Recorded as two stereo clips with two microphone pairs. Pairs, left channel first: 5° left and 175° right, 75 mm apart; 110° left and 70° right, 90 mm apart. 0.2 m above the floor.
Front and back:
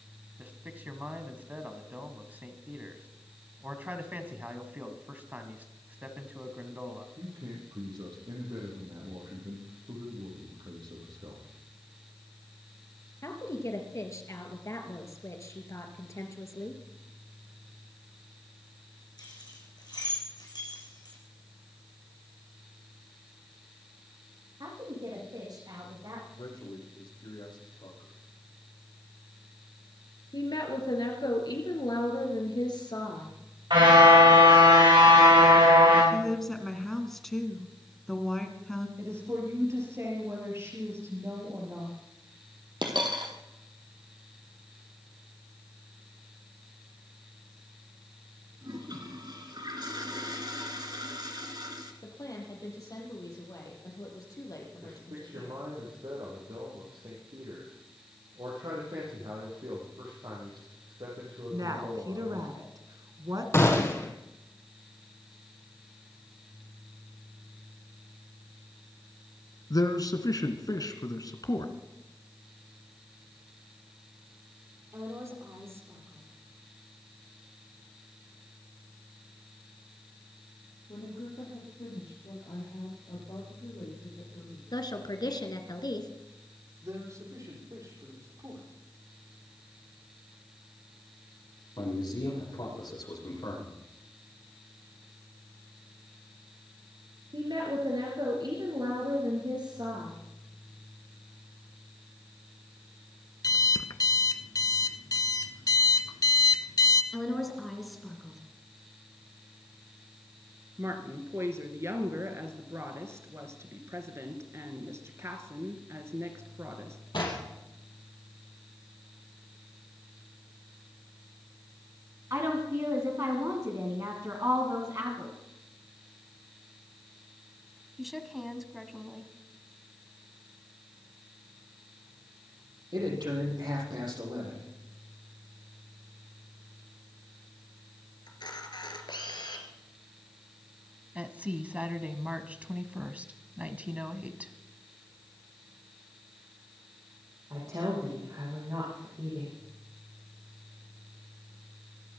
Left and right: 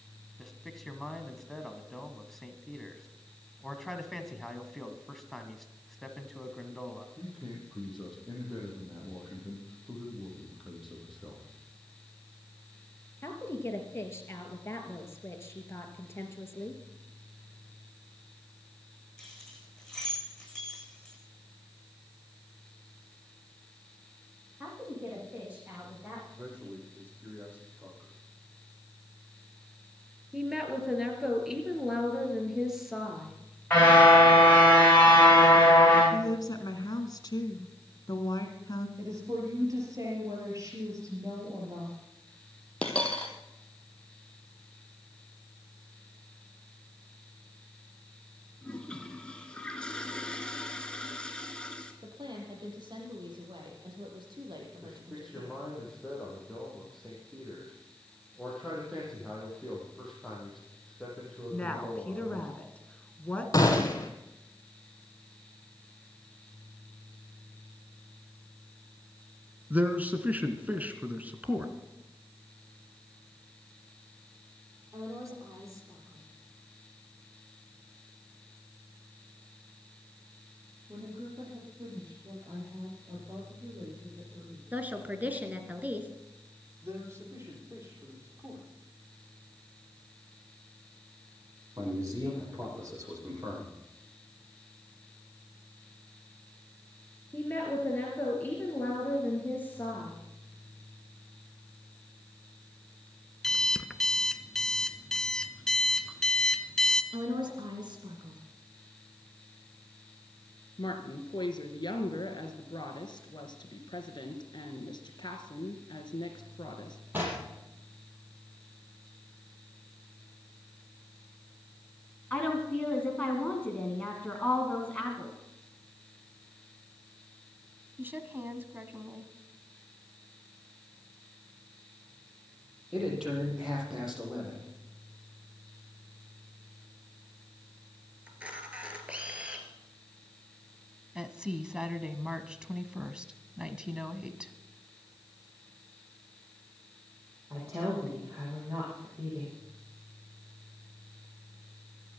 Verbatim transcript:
Just fix your mind instead on the dome of Saint Peter's, or try to fancy how you'll feel the first time you s- step into a gondola. Okay, proves that integrated from at Washington, so it is working because it's so historic. How could he get a fish out with that little switch? She thought contemptuously. How could he get a fish out with that? Eventually, his curiosity conquered. He met with an echo even louder than his sigh. She lives at my house, too. The white house. It is for you to say whether she is to know or not. The plan had been to send Louise away until it was too late for her Just to fix your interfere. mind instead on the dome of Saint Peter's, or try to fancy how you'll feel the first time you step into a Now, gondola. Peter Rabbit, what? There's sufficient fish for their support. Eleanor's eyes sparkled. When Agrippa has finished what I have above related at the least. Social perdition at the least. There's sufficient fish for their support. My museum hypothesis was confirmed. He met with an echo even louder than his sigh. Eleanor's eyes sparkled. Martin Poyser the Younger, as the broadest, was to be president, and Mister Casson as next broadest. I don't feel as if I wanted any after all those apples. He shook hands grudgingly. It had turned half past eleven. At sea, Saturday, March twenty-first, nineteen oh eight. I tell thee, I will not forgive thee.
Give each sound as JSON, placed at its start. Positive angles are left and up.
{"t": 0.4, "sound": "a man speaking", "azimuth_deg": -165, "distance_m": 1.7}
{"t": 7.2, "sound": "a man speaking", "azimuth_deg": -160, "distance_m": 6.0}
{"t": 13.2, "sound": "a woman speaking", "azimuth_deg": 50, "distance_m": 3.0}
{"t": 19.2, "sound": "keys jangling", "azimuth_deg": 25, "distance_m": 8.0}
{"t": 24.6, "sound": "a woman speaking", "azimuth_deg": -145, "distance_m": 10.0}
{"t": 26.3, "sound": "a man speaking", "azimuth_deg": 0, "distance_m": 8.5}
{"t": 30.3, "sound": "a woman speaking", "azimuth_deg": 15, "distance_m": 3.5}
{"t": 33.7, "sound": "a car horn", "azimuth_deg": 180, "distance_m": 7.0}
{"t": 36.1, "sound": "a woman speaking", "azimuth_deg": 85, "distance_m": 1.8}
{"t": 39.0, "sound": "a woman speaking", "azimuth_deg": -125, "distance_m": 4.5}
{"t": 42.8, "sound": "a dropped coin", "azimuth_deg": -175, "distance_m": 2.5}
{"t": 48.6, "sound": "a toilet flushing", "azimuth_deg": -170, "distance_m": 2.0}
{"t": 52.0, "sound": "a woman speaking", "azimuth_deg": -35, "distance_m": 5.0}
{"t": 54.8, "sound": "a man speaking", "azimuth_deg": -165, "distance_m": 5.0}
{"t": 61.5, "sound": "a woman speaking", "azimuth_deg": 180, "distance_m": 2.0}
{"t": 63.5, "sound": "a gunshot", "azimuth_deg": 55, "distance_m": 2.5}
{"t": 69.7, "sound": "a man speaking", "azimuth_deg": -5, "distance_m": 2.0}
{"t": 74.9, "sound": "a woman speaking", "azimuth_deg": -125, "distance_m": 7.0}
{"t": 80.9, "sound": "a woman speaking", "azimuth_deg": -20, "distance_m": 6.0}
{"t": 84.7, "sound": "a woman speaking", "azimuth_deg": 0, "distance_m": 2.5}
{"t": 86.8, "sound": "a man speaking", "azimuth_deg": -135, "distance_m": 8.0}
{"t": 91.8, "sound": "a man speaking", "azimuth_deg": -15, "distance_m": 9.5}
{"t": 97.3, "sound": "a woman speaking", "azimuth_deg": 180, "distance_m": 3.5}
{"t": 103.4, "sound": "an alarm clock", "azimuth_deg": 25, "distance_m": 0.9}
{"t": 107.1, "sound": "a woman speaking", "azimuth_deg": -85, "distance_m": 2.5}
{"t": 110.8, "sound": "a woman speaking", "azimuth_deg": 135, "distance_m": 2.5}
{"t": 117.1, "sound": "knocking", "azimuth_deg": -5, "distance_m": 4.5}
{"t": 122.3, "sound": "a woman speaking", "azimuth_deg": 175, "distance_m": 1.9}
{"t": 128.0, "sound": "a woman speaking", "azimuth_deg": -90, "distance_m": 1.3}
{"t": 132.9, "sound": "a man speaking", "azimuth_deg": -155, "distance_m": 6.5}
{"t": 138.3, "sound": "a camera shutter", "azimuth_deg": 5, "distance_m": 2.5}
{"t": 141.2, "sound": "a woman speaking", "azimuth_deg": -135, "distance_m": 1.2}
{"t": 147.5, "sound": "a woman speaking", "azimuth_deg": -135, "distance_m": 7.0}